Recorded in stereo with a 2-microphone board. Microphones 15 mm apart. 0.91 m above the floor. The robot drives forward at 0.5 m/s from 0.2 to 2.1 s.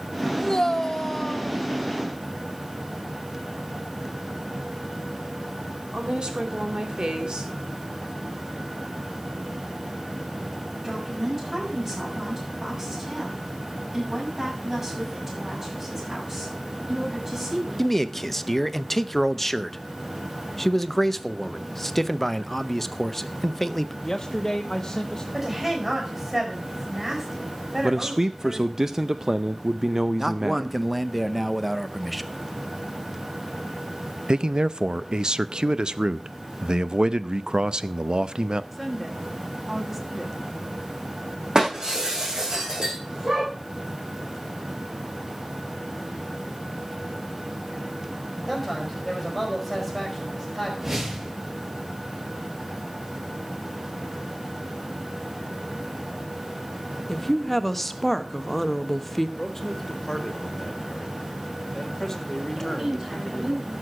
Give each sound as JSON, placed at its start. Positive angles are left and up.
{"t": 0.4, "sound": "a man speaking", "side_deg": 40, "distance_m": 1.1}
{"t": 5.9, "sound": "a woman speaking", "side_deg": -70, "distance_m": 2.5}
{"t": 10.8, "sound": "a woman speaking", "side_deg": -40, "distance_m": 6.5}
{"t": 17.8, "sound": "a man speaking", "side_deg": 15, "distance_m": 0.7}
{"t": 24.0, "sound": "a man speaking", "side_deg": 40, "distance_m": 0.7}
{"t": 25.3, "sound": "a woman speaking", "side_deg": -25, "distance_m": 7.0}
{"t": 27.8, "sound": "a man speaking", "side_deg": -35, "distance_m": 0.5}
{"t": 30.2, "sound": "a man speaking", "side_deg": 0, "distance_m": 0.8}
{"t": 34.3, "sound": "a man speaking", "side_deg": -70, "distance_m": 0.6}
{"t": 38.7, "sound": "a woman speaking", "side_deg": -20, "distance_m": 1.9}
{"t": 41.5, "sound": "breaking glass", "side_deg": -55, "distance_m": 5.0}
{"t": 48.5, "sound": "a man speaking", "side_deg": 0, "distance_m": 5.0}
{"t": 50.8, "sound": "a whoosh", "side_deg": -35, "distance_m": 5.0}
{"t": 57.1, "sound": "a woman speaking", "side_deg": 10, "distance_m": 1.0}
{"t": 59.4, "sound": "a man speaking", "side_deg": 25, "distance_m": 1.9}
{"t": 62.5, "sound": "a woman speaking", "side_deg": -65, "distance_m": 8.0}